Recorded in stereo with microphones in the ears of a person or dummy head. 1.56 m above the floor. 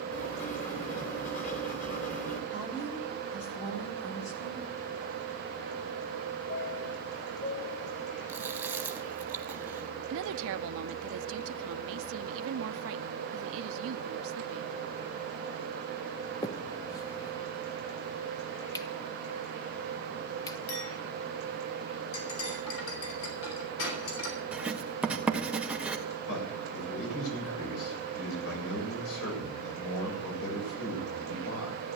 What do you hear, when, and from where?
0.1 s writing: 45° left (ahead or behind), 3.5 m
2.5 s a woman speaking: 65° left (ahead or behind), 6 m
6.5 s a chime: 50° left (ahead or behind), 0.7 m
8.3 s chewing: 5° right (ahead or behind), 1.5 m
10.1 s a woman speaking: 75° right (ahead or behind), 0.7 m
16.4 s a finger snap: 25° left (ahead or behind), 1.1 m
20.7 s a clink: 45° left (ahead or behind), 8 m
22.1 s cutlery clinking: 80° left, 5 m
24.5 s writing: 5° right (ahead or behind), 1.2 m
26.3 s a man speaking: 80° left, 7.5 m